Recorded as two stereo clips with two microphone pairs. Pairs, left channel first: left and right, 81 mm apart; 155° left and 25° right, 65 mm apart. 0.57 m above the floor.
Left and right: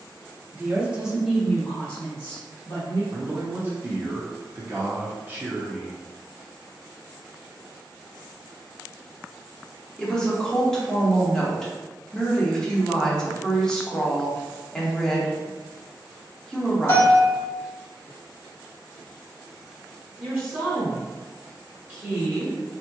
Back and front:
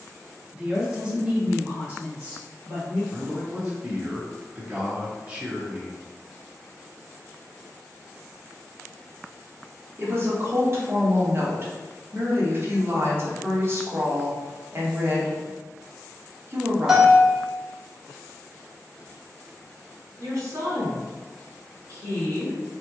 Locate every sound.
0.5 s a woman speaking: 90° right, 0.9 m; by 3.0 s 40° left, 1.2 m
3.1 s a man speaking: 70° right, 0.6 m
10.0 s a woman speaking: 5° left, 0.9 m
16.9 s a bell: 55° left, 0.9 m
20.2 s a woman speaking: 20° right, 1.1 m